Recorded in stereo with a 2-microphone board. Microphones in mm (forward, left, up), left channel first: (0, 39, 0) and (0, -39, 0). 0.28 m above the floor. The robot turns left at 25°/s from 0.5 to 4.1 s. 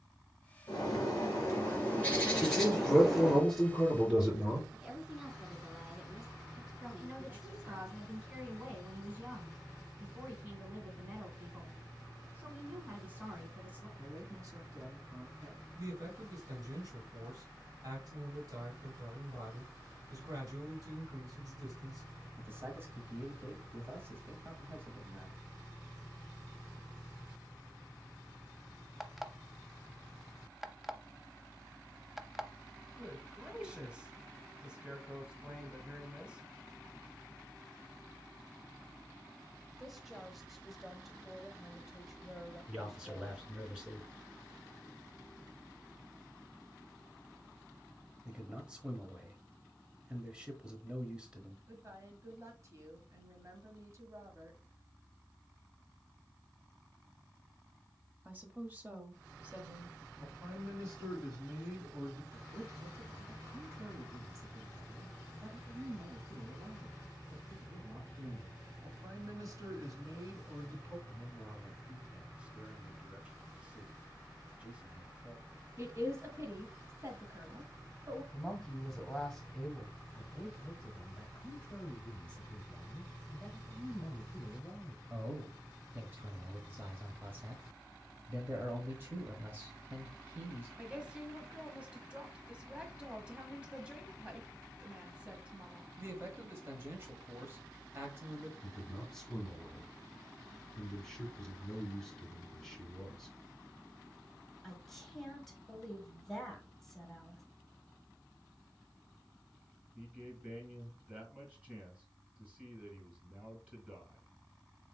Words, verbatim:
It seems dreadful and almost incredible, does it not? Everything else had a delay, at least it's grown. You know, the tree frog had been carried away when he was young, before he came to live with the meadow people. So he knew how to be sorry for the slip. Well, let me start down from here. The effect of this tangential force, acting on the type of darting body, is gradually to increase its distance. If the cycles can communicate with us, it's more comprehensible than that. Good gracious! The Scarecrow exclaimed at hearing this. This joust was done to Florida Heritage, where a The officer laughed nervously. They could not swim away, and their ship was of no use to them. Goodbye and good luck to you, and remember me to Robert. I suppose so, said Wing. A prime minister is made or de- what, what's it called? Contrary isn't right. I, you know it, you know it. Why don't I think it will not. Anyway, a prime minister is made or deposed. Meanwhile, a peacock staring in the direction of the city. Jason had thought that it is a pity, said the colonel. But the monkey was at last able. I both looked at him. That contrary winds appeared wrong, and that at any moment he may arrive. Oh, thinks Colonel with his eyes on Posset. Then there are only two of us, and he's... I guess you little girl must have dropped this rag doll down into the drain pipe, the man said to Mama. The effect of this tangential force, acting on the... They could not swim away, and their ship was of no use to them as she was. I can't believe that, said Alice. He gave Banyan that much chance to see that he was now to die.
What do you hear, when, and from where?
0.7 s a bird: 55° left, 2.5 m; by 3.4 s 10° right, 2.5 m
2.4 s a man speaking: 30° left, 3.5 m; by 4.6 s 15° right, 3.5 m
4.7 s a woman speaking: 5° right (ahead or behind), 2.5 m
7.0 s a woman speaking: 25° right (ahead or behind), 2.5 m
14.0 s a man speaking: 45° right (ahead or behind), 2 m
15.8 s a man speaking: 55° right (ahead or behind), 2 m
22.4 s a man speaking: 30° right (ahead or behind), 1.4 m
29.0 s an alarm clock: centre (ahead or behind), 0.5 m
33.0 s a man speaking: 10° right (ahead or behind), 1.4 m
39.8 s a woman speaking: centre (ahead or behind), 1.1 m
42.7 s a man speaking: 15° right (ahead or behind), 4 m
48.2 s a man speaking: 10° right (ahead or behind), 1.1 m
51.7 s a woman speaking: 40° right (ahead or behind), 1.6 m
58.2 s a woman speaking: 20° right (ahead or behind), 0.9 m
60.2 s a man speaking: 20° right (ahead or behind), 2 m
62.3 s a man speaking: 40° right (ahead or behind), 2 m
68.8 s a man speaking: 45° right (ahead or behind), 1.8 m
71.1 s a man speaking: 15° right (ahead or behind), 1.0 m
75.8 s a woman speaking: 40° right (ahead or behind), 1.5 m
78.3 s a woman speaking: 5° left (ahead or behind), 1.4 m
80.1 s a man speaking: 20° left (ahead or behind), 1.2 m
85.1 s a man speaking: 30° right (ahead or behind), 1.0 m
90.8 s a woman speaking: 15° right (ahead or behind), 1.4 m
96.0 s a man speaking: 30° right (ahead or behind), 1.2 m
98.6 s a man speaking: 5° left (ahead or behind), 1.9 m
104.6 s a woman speaking: 5° left (ahead or behind), 1.9 m
110.0 s a man speaking: 20° right (ahead or behind), 2.5 m